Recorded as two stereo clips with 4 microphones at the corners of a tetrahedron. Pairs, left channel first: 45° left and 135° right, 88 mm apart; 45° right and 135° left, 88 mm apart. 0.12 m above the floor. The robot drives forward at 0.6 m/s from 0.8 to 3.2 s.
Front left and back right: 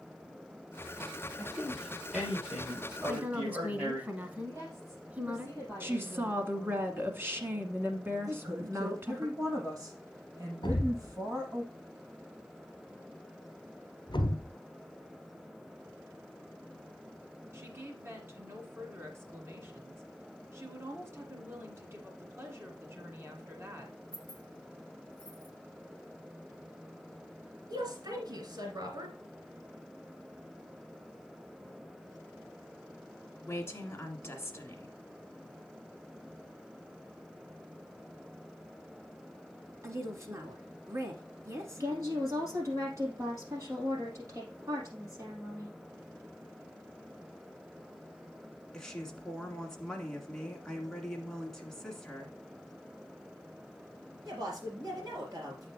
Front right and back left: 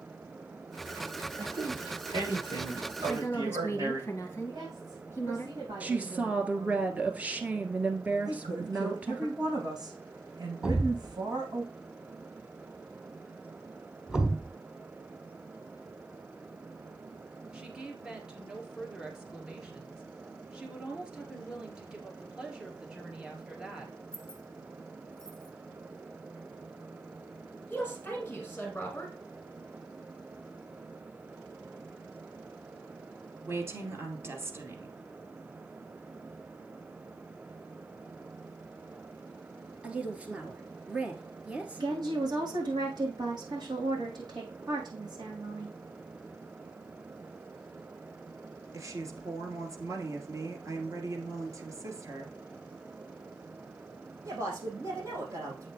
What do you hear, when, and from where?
1.4 s a man speaking: 140° left, 4 m; by 4.0 s 150° left, 4.5 m
3.0 s a woman speaking: 75° right, 1.3 m; by 5.5 s 80° right, 1.3 m
4.5 s a woman speaking: 175° left, 4.5 m
5.8 s a woman speaking: 170° right, 1.2 m
8.3 s a woman speaking: 175° left, 5 m
10.6 s a thud: 55° left, 1.1 m
17.5 s a woman speaking: 150° right, 1.7 m
24.1 s keys jangling: 125° right, 1.5 m
27.7 s a woman speaking: 110° right, 2.5 m
33.4 s a woman speaking: 95° left, 1.7 m
39.8 s a woman speaking: 160° right, 1.3 m
41.8 s a woman speaking: 170° left, 3.5 m
48.7 s a woman speaking: 125° left, 1.5 m
54.2 s a woman speaking: straight behind, 3.5 m